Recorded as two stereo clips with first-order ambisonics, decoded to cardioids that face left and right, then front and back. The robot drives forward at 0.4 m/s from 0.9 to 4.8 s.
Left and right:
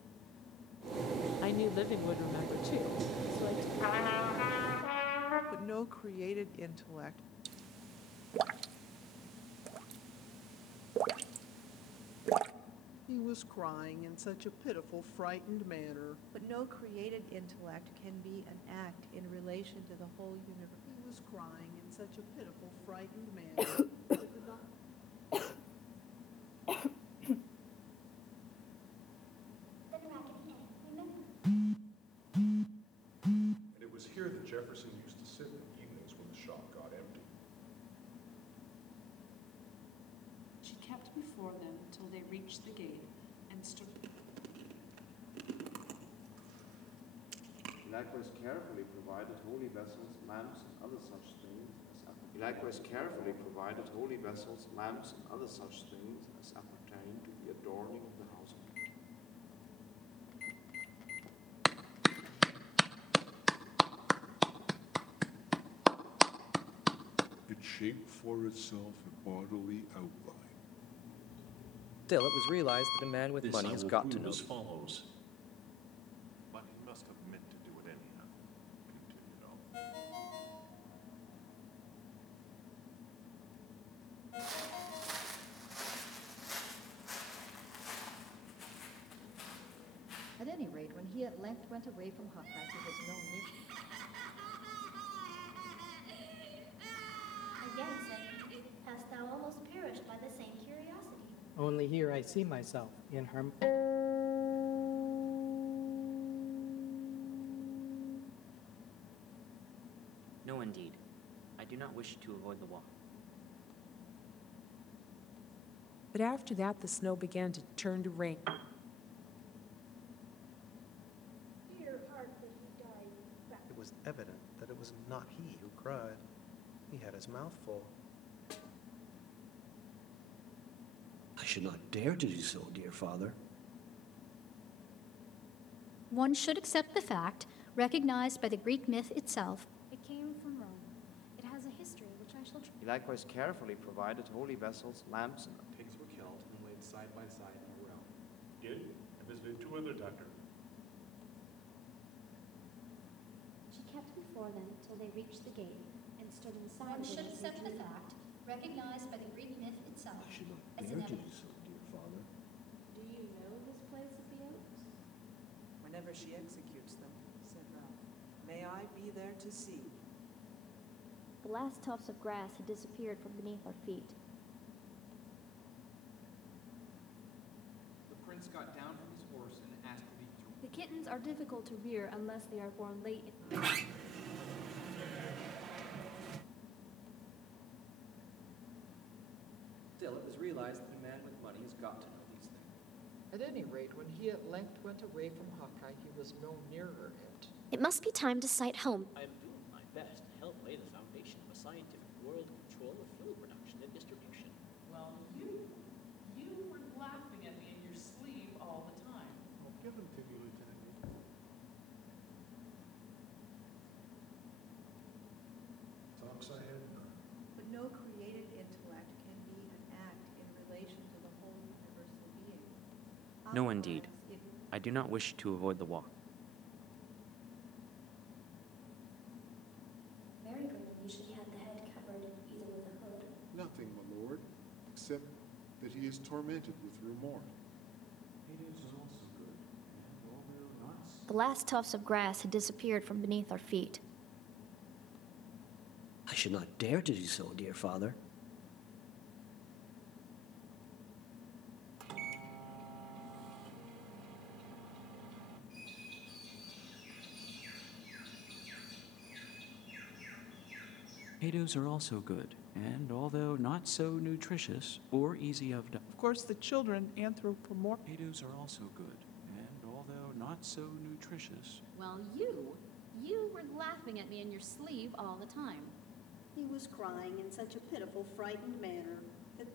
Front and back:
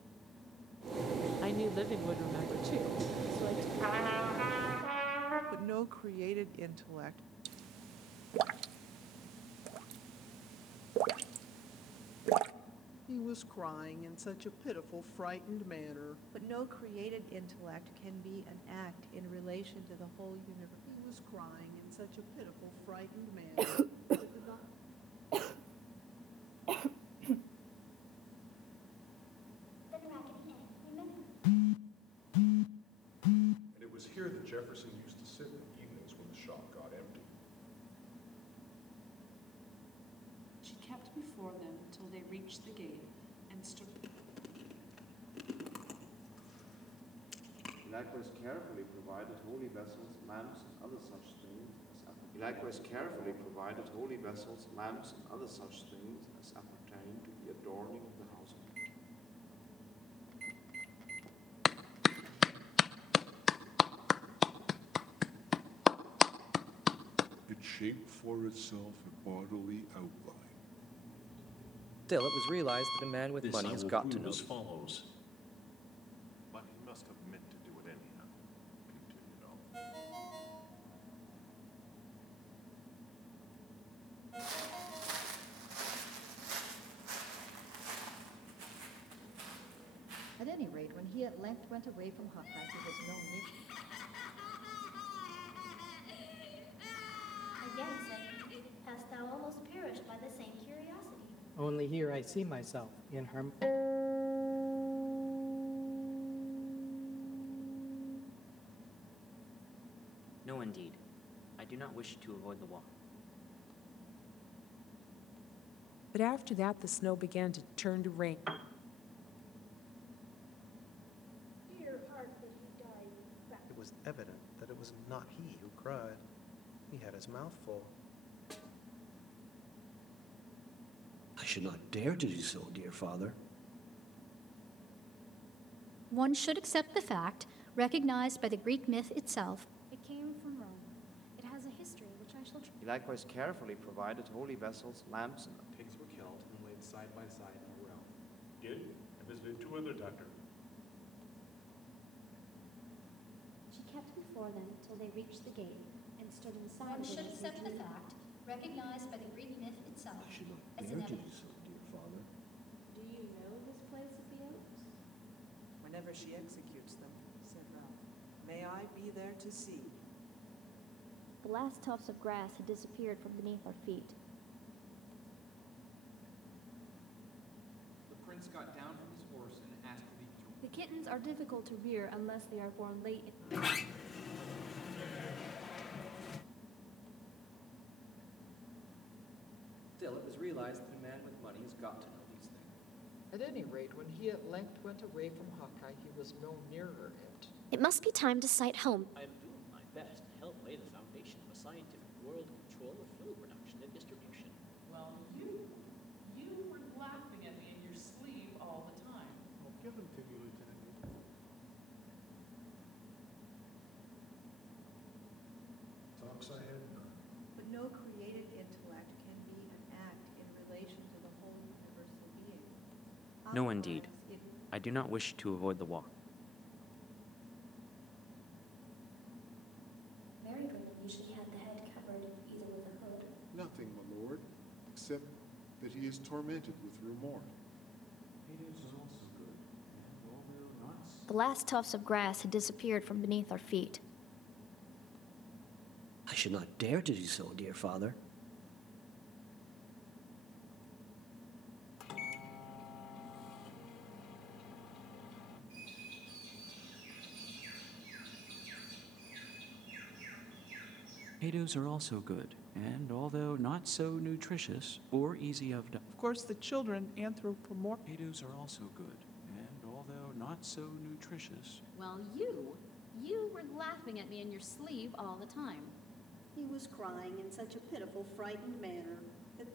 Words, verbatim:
I knew Living would remember too, so I did. But no created intellect. He was crying in such a pitiful, frightened manner. But no created intellect can be an act in relation to the whole universe. He was crying in such a pitiful, frightened manner. And it was here that Jefferson used to sit in the evenings when the shop got empty. She kept before them till they reached the gate and stood. He likewise carefully provided holy vessels, lamps, and other such things as appertain. He likewise carefully provided holy vessels, lamps, and other such things as appertain to the adorning of the house of God. It shaped for itself a bodily outline. Still, it was realized that a man with this money has got to know. As follows. But he must have meant to do it anyhow. Continued on. At any rate, when he at length went away from Huckleberry, he was no near. Again, said, hast thou almost perished by the same curiosity? Only here I see myself in her. No, indeed. I do not wish to avoid the wall. But after that, the snow began to turn to rain. Dear heart that he died. It was evident that it was not he who cried. He had his mouth full. I should not dare to do so, dear father. One should accept the fact, recognized by the Greek myth itself. It came from Rome. It has a history which I shall... He likewise carefully provided holy vessels, lamps, and... Pigs were killed and laid side by side in a row. Did? I visited two other doctors. She kept before them till they reached the gate and stood inside. One should accept the fact, recognized by the Greek myth itself. I should not dare to do so, dear father. Do you know this place of the Oaks? Whenever she executes them, said Ralph, may I be there to see. The last tufts of grass had disappeared from beneath our feet. The prince got down from his horse and asked the... The kittens are difficult to rear unless they are born late. Still, it was realized that a man with money has got to know these things. At any rate, when he at length went away from Hawkeye, he was no nearer it. It must be time to sight home. I am doing my best to help lay the foundation of a scientific world control of fuel production and distribution. Well, you, you were laughing at me in your sleeve all the time. Well, give them to me, Lieutenant. Talks I had none. But no created intellect can be an act in relation to the whole universal being. No, indeed. I do not wish to avoid the walk. Very good. Usually had the head covered either with a hood. Nothing, my lord, except that he is tormented with remorse. It is also good. And all real nice. The last tufts of grass had disappeared from beneath our feet. I should not dare to do so, dear father. Potatoes are also good, and although not so nutritious or easy of... Of course, the children anthropomorph... Potatoes are also good, and although not so nutritious... Well, you, you were laughing at me in your sleeve all the time. He was crying in such a pitiful, frightened manner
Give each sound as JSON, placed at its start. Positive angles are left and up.
{"t": 1.4, "sound": "a woman speaking", "azimuth_deg": 85, "distance_m": 0.7}
{"t": 3.8, "sound": "a trumpet", "azimuth_deg": 120, "distance_m": 5.0}
{"t": 5.5, "sound": "a woman speaking", "azimuth_deg": 160, "distance_m": 0.6}
{"t": 7.5, "sound": "a pop", "azimuth_deg": -140, "distance_m": 0.6}
{"t": 13.1, "sound": "a woman speaking", "azimuth_deg": 75, "distance_m": 0.8}
{"t": 16.3, "sound": "a woman speaking", "azimuth_deg": -120, "distance_m": 1.3}
{"t": 20.9, "sound": "a woman speaking", "azimuth_deg": 155, "distance_m": 2.0}
{"t": 23.6, "sound": "a cough", "azimuth_deg": 150, "distance_m": 0.5}
{"t": 29.9, "sound": "a woman speaking", "azimuth_deg": -85, "distance_m": 9.5}
{"t": 31.4, "sound": "a phone buzzing", "azimuth_deg": -5, "distance_m": 0.5}
{"t": 33.7, "sound": "a man speaking", "azimuth_deg": -110, "distance_m": 6.0}
{"t": 40.6, "sound": "a woman speaking", "azimuth_deg": 100, "distance_m": 4.5}
{"t": 44.0, "sound": "chewing", "azimuth_deg": -90, "distance_m": 3.0}
{"t": 47.9, "sound": "a man speaking", "azimuth_deg": 120, "distance_m": 3.5}
{"t": 52.3, "sound": "a man speaking", "azimuth_deg": 115, "distance_m": 5.0}
{"t": 58.7, "sound": "a microwave", "azimuth_deg": 130, "distance_m": 0.8}
{"t": 61.6, "sound": "a clap", "azimuth_deg": -15, "distance_m": 0.5}
{"t": 67.5, "sound": "a man speaking", "azimuth_deg": 135, "distance_m": 1.5}
{"t": 70.8, "sound": "an alarm clock", "azimuth_deg": 100, "distance_m": 2.0}
{"t": 72.1, "sound": "a man speaking", "azimuth_deg": 105, "distance_m": 0.7}
{"t": 73.4, "sound": "a man speaking", "azimuth_deg": -70, "distance_m": 2.5}
{"t": 76.5, "sound": "a man speaking", "azimuth_deg": -95, "distance_m": 3.0}
{"t": 79.7, "sound": "a ringtone", "azimuth_deg": 110, "distance_m": 5.0}
{"t": 84.4, "sound": "footsteps", "azimuth_deg": -135, "distance_m": 4.0}
{"t": 90.4, "sound": "a woman speaking", "azimuth_deg": -155, "distance_m": 1.8}
{"t": 92.4, "sound": "crying", "azimuth_deg": -55, "distance_m": 4.0}
{"t": 97.6, "sound": "a woman speaking", "azimuth_deg": -85, "distance_m": 8.5}
{"t": 101.6, "sound": "a man speaking", "azimuth_deg": 90, "distance_m": 0.9}
{"t": 103.6, "sound": "a guitar", "azimuth_deg": 90, "distance_m": 1.9}
{"t": 110.4, "sound": "a man speaking", "azimuth_deg": -80, "distance_m": 1.5}
{"t": 116.1, "sound": "a woman speaking", "azimuth_deg": 15, "distance_m": 0.6}
{"t": 118.5, "sound": "a piano", "azimuth_deg": -105, "distance_m": 1.1}
{"t": 121.7, "sound": "a woman speaking", "azimuth_deg": -115, "distance_m": 6.5}
{"t": 123.7, "sound": "a man speaking", "azimuth_deg": 45, "distance_m": 1.1}
{"t": 128.5, "sound": "a snare drum", "azimuth_deg": 95, "distance_m": 2.0}
{"t": 131.4, "sound": "a man speaking", "azimuth_deg": -115, "distance_m": 1.4}
{"t": 136.1, "sound": "a woman speaking", "azimuth_deg": 125, "distance_m": 0.5}
{"t": 139.9, "sound": "a woman speaking", "azimuth_deg": 125, "distance_m": 2.0}
{"t": 142.8, "sound": "a man speaking", "azimuth_deg": 110, "distance_m": 1.4}
{"t": 145.7, "sound": "a man speaking", "azimuth_deg": -75, "distance_m": 5.0}
{"t": 148.6, "sound": "a man speaking", "azimuth_deg": -65, "distance_m": 4.5}
{"t": 153.7, "sound": "a woman speaking", "azimuth_deg": -130, "distance_m": 2.5}
{"t": 156.8, "sound": "a woman speaking", "azimuth_deg": -70, "distance_m": 8.5}
{"t": 160.2, "sound": "a man speaking", "azimuth_deg": 130, "distance_m": 1.6}
{"t": 162.9, "sound": "a woman speaking", "azimuth_deg": -130, "distance_m": 4.0}
{"t": 165.8, "sound": "a woman speaking", "azimuth_deg": -135, "distance_m": 3.0}
{"t": 171.4, "sound": "a woman speaking", "azimuth_deg": 180, "distance_m": 0.7}
{"t": 178.1, "sound": "a man speaking", "azimuth_deg": 125, "distance_m": 6.0}
{"t": 180.6, "sound": "a woman speaking", "azimuth_deg": 165, "distance_m": 2.5}
{"t": 183.4, "sound": "a sliding door", "azimuth_deg": -65, "distance_m": 0.8}
{"t": 190.0, "sound": "a man speaking", "azimuth_deg": -110, "distance_m": 4.0}
{"t": 193.3, "sound": "a woman speaking", "azimuth_deg": -50, "distance_m": 2.5}
{"t": 197.7, "sound": "a woman speaking", "azimuth_deg": -160, "distance_m": 0.5}
{"t": 199.2, "sound": "a man speaking", "azimuth_deg": 100, "distance_m": 2.5}
{"t": 204.9, "sound": "a woman speaking", "azimuth_deg": 160, "distance_m": 9.0}
{"t": 209.6, "sound": "a man speaking", "azimuth_deg": -100, "distance_m": 2.0}
{"t": 211.0, "sound": "a thud", "azimuth_deg": 105, "distance_m": 4.5}
{"t": 216.2, "sound": "a man speaking", "azimuth_deg": -100, "distance_m": 6.5}
{"t": 217.6, "sound": "a woman speaking", "azimuth_deg": -130, "distance_m": 4.0}
{"t": 223.5, "sound": "a man speaking", "azimuth_deg": -70, "distance_m": 0.5}
{"t": 230.4, "sound": "a woman speaking", "azimuth_deg": -170, "distance_m": 9.5}
{"t": 233.5, "sound": "a man speaking", "azimuth_deg": -115, "distance_m": 2.5}
{"t": 238.5, "sound": "a man speaking", "azimuth_deg": -115, "distance_m": 4.5}
{"t": 241.3, "sound": "a woman speaking", "azimuth_deg": -50, "distance_m": 0.7}
{"t": 246.3, "sound": "a man speaking", "azimuth_deg": 135, "distance_m": 0.9}
{"t": 252.0, "sound": "a microwave", "azimuth_deg": -55, "distance_m": 2.0}
{"t": 255.7, "sound": "a bird", "azimuth_deg": -175, "distance_m": 7.0}
{"t": 261.4, "sound": "a man speaking", "azimuth_deg": 130, "distance_m": 0.6}
{"t": 266.1, "sound": "a woman speaking", "azimuth_deg": 90, "distance_m": 0.7}
{"t": 268.1, "sound": "a man speaking", "azimuth_deg": -80, "distance_m": 1.1}
{"t": 271.9, "sound": "a woman speaking", "azimuth_deg": -80, "distance_m": 2.0}
{"t": 276.6, "sound": "a woman speaking", "azimuth_deg": 115, "distance_m": 4.0}